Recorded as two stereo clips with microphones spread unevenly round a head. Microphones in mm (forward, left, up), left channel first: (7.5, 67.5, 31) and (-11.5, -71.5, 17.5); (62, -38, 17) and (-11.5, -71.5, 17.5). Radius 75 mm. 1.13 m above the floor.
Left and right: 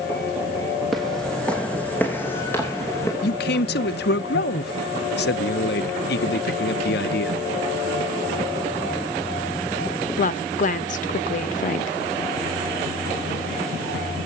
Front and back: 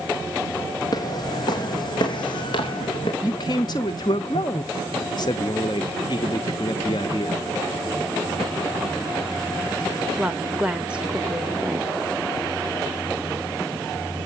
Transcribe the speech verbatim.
You came to it through a grove, said the old lady, eagerly picking up the idea. Fluff glanced quickly at the light.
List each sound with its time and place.
0.9 s footsteps: 5° right, 2 m; by 3.1 s 10° left, 4 m
3.2 s a man speaking: 75° left, 0.8 m
10.2 s a woman speaking: 120° left, 0.8 m